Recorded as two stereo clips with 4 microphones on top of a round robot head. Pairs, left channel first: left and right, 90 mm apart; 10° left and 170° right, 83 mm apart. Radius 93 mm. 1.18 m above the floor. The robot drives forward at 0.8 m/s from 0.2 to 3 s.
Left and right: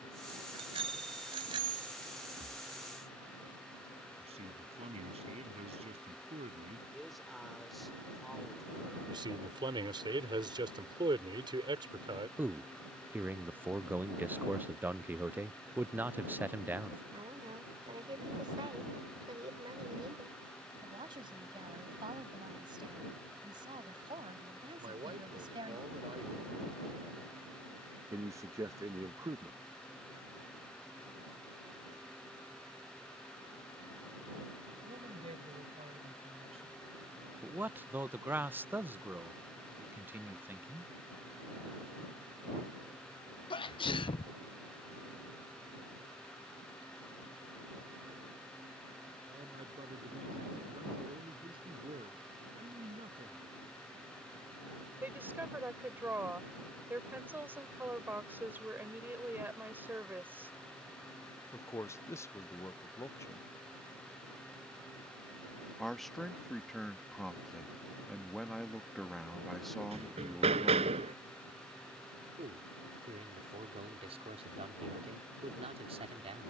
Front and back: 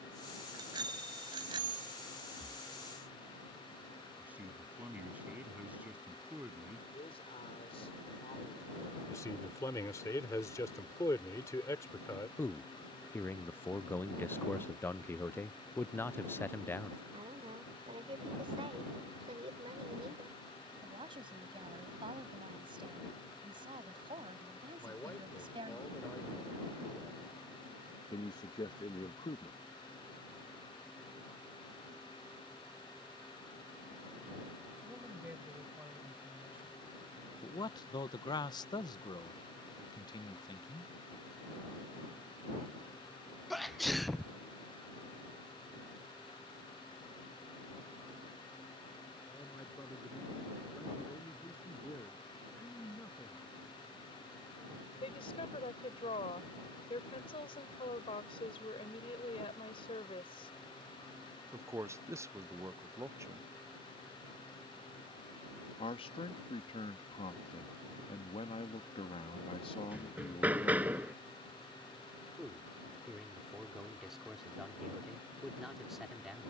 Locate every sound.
0.5 s a bicycle bell: 125° right; by 1.9 s 135° right
2.4 s breathing: 75° right
4.2 s a man speaking: 100° right
6.9 s a man speaking: straight ahead
9.1 s a man speaking: 55° right
12.4 s a man speaking: 35° right
17.1 s a woman speaking: 140° right
20.8 s a woman speaking: 135° right
24.8 s a man speaking: 60° right
28.1 s a man speaking: 35° right
34.8 s a woman speaking: 100° right
37.4 s a man speaking: 25° right
43.5 s a sneeze: 95° left
49.3 s a man speaking: 60° right
55.0 s a woman speaking: 20° right
61.5 s a man speaking: 140° left
65.8 s a man speaking: straight ahead
69.9 s hammering: 95° right
72.4 s a man speaking: 85° right